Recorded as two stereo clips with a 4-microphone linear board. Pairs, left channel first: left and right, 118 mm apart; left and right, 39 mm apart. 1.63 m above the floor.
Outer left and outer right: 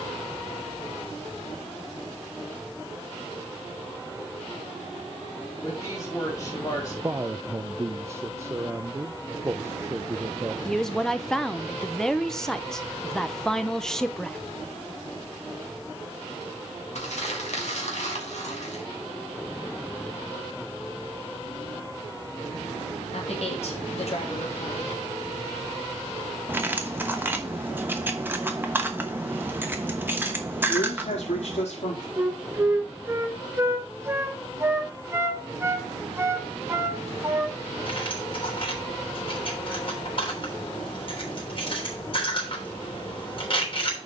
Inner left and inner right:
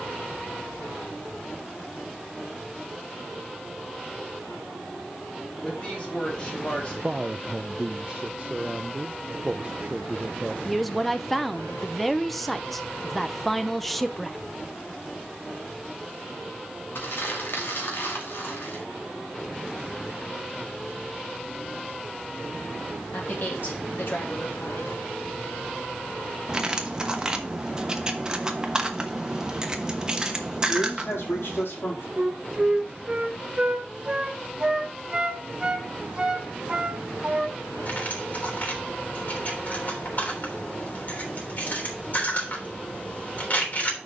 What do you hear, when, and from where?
5.6 s a woman speaking: 30° left (ahead or behind), 3.5 m
7.0 s a man speaking: 20° right (ahead or behind), 0.5 m
10.7 s a woman speaking: 5° left (ahead or behind), 0.7 m
16.9 s crumpling: 70° left (ahead or behind), 2.5 m
23.1 s a woman speaking: 60° left (ahead or behind), 3 m
26.5 s cutlery clinking: 15° right (ahead or behind), 1.0 m
30.7 s a man speaking: 70° left (ahead or behind), 4 m
32.2 s a flute: 20° right (ahead or behind), 0.9 m
37.8 s cutlery clinking: 45° left (ahead or behind), 3.5 m